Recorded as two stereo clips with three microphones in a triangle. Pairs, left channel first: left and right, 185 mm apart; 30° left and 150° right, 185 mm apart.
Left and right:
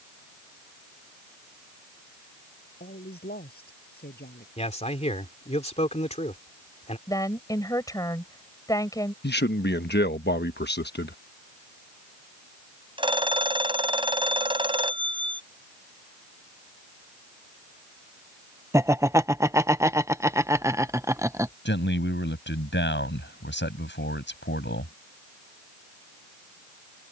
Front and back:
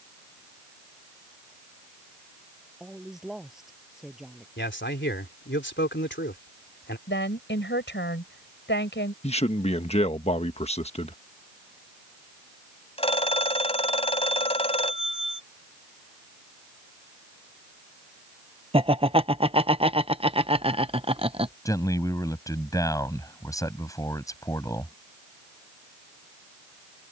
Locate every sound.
2.8 s a man speaking: 125° left
4.6 s a man speaking: 35° left
7.1 s a woman speaking: 20° left
9.2 s a man speaking: 80° left
13.0 s a phone ringing: 30° right
18.7 s laughter: 150° right
21.6 s a man speaking: 100° left